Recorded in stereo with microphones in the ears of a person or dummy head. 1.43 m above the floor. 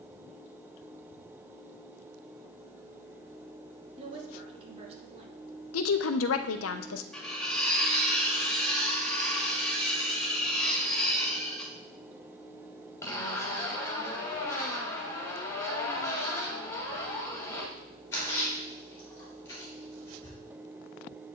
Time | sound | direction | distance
4.0 | a woman speaking | 35° right (ahead or behind) | 2 m
5.7 | a woman speaking | 85° left | 0.6 m
7.1 | cutlery clinking | 5° left (ahead or behind) | 1.6 m
13.0 | a zipper | 20° left (ahead or behind) | 0.9 m
18.1 | a splash | 15° left (ahead or behind) | 3.5 m